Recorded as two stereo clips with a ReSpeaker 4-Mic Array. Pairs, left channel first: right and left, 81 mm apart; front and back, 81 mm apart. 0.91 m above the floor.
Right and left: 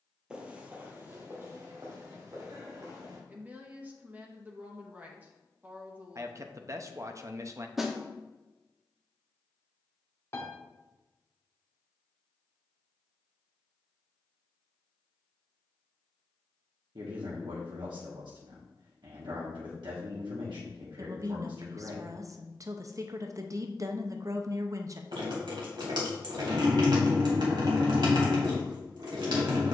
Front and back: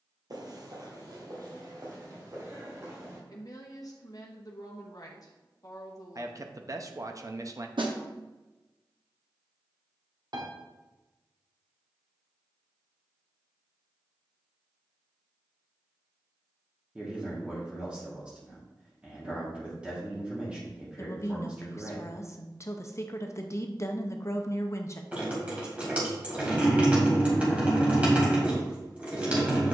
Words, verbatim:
Emilius commanded the Roman right, borrow the I have kept the best watch on Miss Lang. Activities are important for health symbols to know and are armed with definite information if There you're will be informed no Mister peace for Gray. us till the secret of the deed done in the grove near Winchester.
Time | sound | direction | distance
0.3 | footsteps | 165° left | 1.4 m
3.3 | a woman speaking | 25° left | 0.9 m
6.2 | a man speaking | 135° left | 0.6 m
7.8 | a snare drum | 175° left | 0.9 m
10.3 | a piano | 145° right | 1.0 m
16.9 | a man speaking | 105° left | 1.4 m
21.0 | a woman speaking | 50° left | 0.5 m
25.1 | dripping | 105° left | 2.5 m